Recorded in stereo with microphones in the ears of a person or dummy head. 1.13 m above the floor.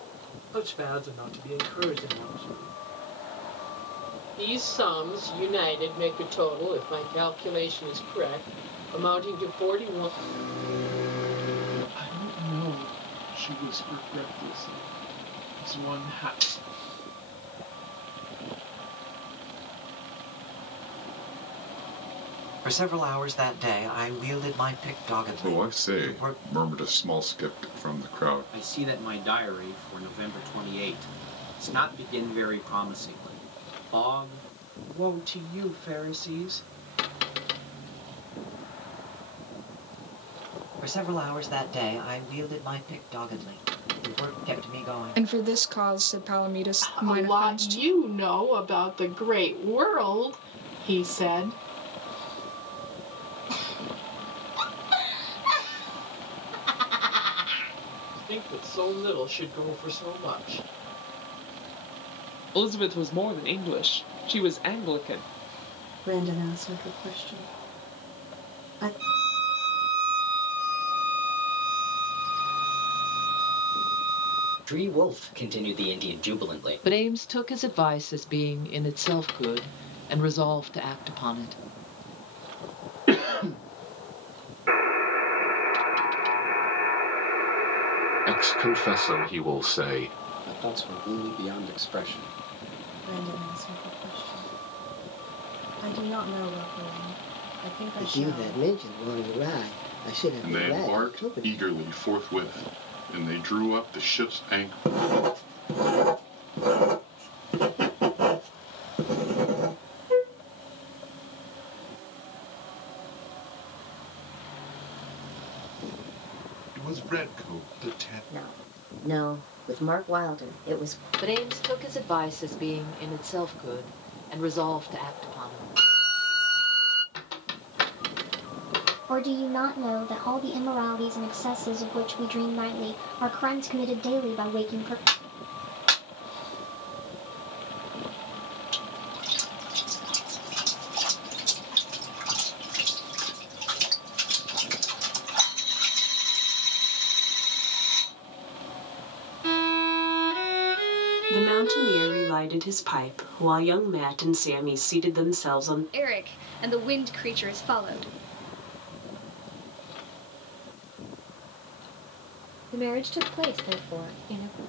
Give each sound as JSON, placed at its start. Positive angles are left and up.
{"t": 0.5, "sound": "a man speaking", "side_deg": -70, "distance_m": 1.8}
{"t": 4.4, "sound": "a woman speaking", "side_deg": -70, "distance_m": 2.0}
{"t": 10.2, "sound": "a microwave", "side_deg": 55, "distance_m": 0.7}
{"t": 11.9, "sound": "a woman speaking", "side_deg": -45, "distance_m": 0.9}
{"t": 16.4, "sound": "a dropped coin", "side_deg": -65, "distance_m": 1.2}
{"t": 22.6, "sound": "a man speaking", "side_deg": -65, "distance_m": 2.5}
{"t": 25.4, "sound": "a man speaking", "side_deg": -55, "distance_m": 0.6}
{"t": 28.5, "sound": "a man speaking", "side_deg": -60, "distance_m": 1.6}
{"t": 34.9, "sound": "a woman speaking", "side_deg": -50, "distance_m": 2.5}
{"t": 40.8, "sound": "a man speaking", "side_deg": -55, "distance_m": 2.5}
{"t": 45.2, "sound": "a woman speaking", "side_deg": -55, "distance_m": 0.5}
{"t": 46.8, "sound": "a woman speaking", "side_deg": -35, "distance_m": 0.9}
{"t": 53.5, "sound": "a giggle", "side_deg": -35, "distance_m": 2.5}
{"t": 58.1, "sound": "a woman speaking", "side_deg": -40, "distance_m": 2.5}
{"t": 62.5, "sound": "a woman speaking", "side_deg": 25, "distance_m": 0.6}
{"t": 66.1, "sound": "a woman speaking", "side_deg": -30, "distance_m": 1.1}
{"t": 69.0, "sound": "a violin", "side_deg": -75, "distance_m": 1.9}
{"t": 74.7, "sound": "a man speaking", "side_deg": -70, "distance_m": 1.9}
{"t": 76.8, "sound": "a woman speaking", "side_deg": 55, "distance_m": 0.6}
{"t": 83.1, "sound": "a cough", "side_deg": -25, "distance_m": 0.8}
{"t": 84.7, "sound": "a buzzer", "side_deg": -60, "distance_m": 2.5}
{"t": 88.3, "sound": "a man speaking", "side_deg": -10, "distance_m": 0.8}
{"t": 90.5, "sound": "a man speaking", "side_deg": -15, "distance_m": 1.0}
{"t": 93.1, "sound": "a woman speaking", "side_deg": -25, "distance_m": 1.4}
{"t": 98.0, "sound": "a man speaking", "side_deg": 40, "distance_m": 0.7}
{"t": 100.4, "sound": "a man speaking", "side_deg": -55, "distance_m": 1.0}
{"t": 104.8, "sound": "writing", "side_deg": -40, "distance_m": 0.7}
{"t": 110.1, "sound": "a flute", "side_deg": -45, "distance_m": 1.6}
{"t": 116.8, "sound": "a man speaking", "side_deg": -70, "distance_m": 2.5}
{"t": 118.3, "sound": "a woman speaking", "side_deg": -60, "distance_m": 1.0}
{"t": 121.2, "sound": "a woman speaking", "side_deg": -5, "distance_m": 0.9}
{"t": 125.8, "sound": "a violin", "side_deg": -70, "distance_m": 1.9}
{"t": 127.1, "sound": "a squeak", "side_deg": 70, "distance_m": 0.9}
{"t": 129.1, "sound": "a woman speaking", "side_deg": -30, "distance_m": 0.9}
{"t": 135.1, "sound": "a clap", "side_deg": -30, "distance_m": 1.5}
{"t": 138.7, "sound": "a splash", "side_deg": -50, "distance_m": 1.8}
{"t": 145.4, "sound": "a dropped coin", "side_deg": -55, "distance_m": 2.5}
{"t": 149.4, "sound": "a violin", "side_deg": -50, "distance_m": 1.1}
{"t": 151.3, "sound": "a woman speaking", "side_deg": -85, "distance_m": 1.3}
{"t": 155.9, "sound": "a woman speaking", "side_deg": -50, "distance_m": 0.6}
{"t": 162.7, "sound": "a woman speaking", "side_deg": -25, "distance_m": 0.6}